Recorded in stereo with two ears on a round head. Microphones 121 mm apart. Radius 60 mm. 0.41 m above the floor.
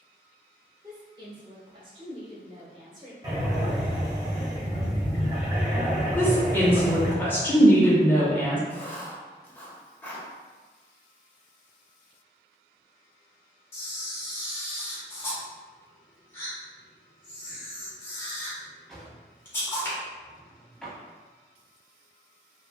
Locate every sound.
0.8 s a woman speaking: 30° right (ahead or behind), 0.9 m
3.2 s breathing: 25° right (ahead or behind), 1.5 m
6.2 s a woman speaking: 15° left (ahead or behind), 1.0 m
8.7 s writing: 15° left (ahead or behind), 0.8 m
13.7 s a camera shutter: 20° left (ahead or behind), 1.0 m
18.9 s a drawer: 5° left (ahead or behind), 0.9 m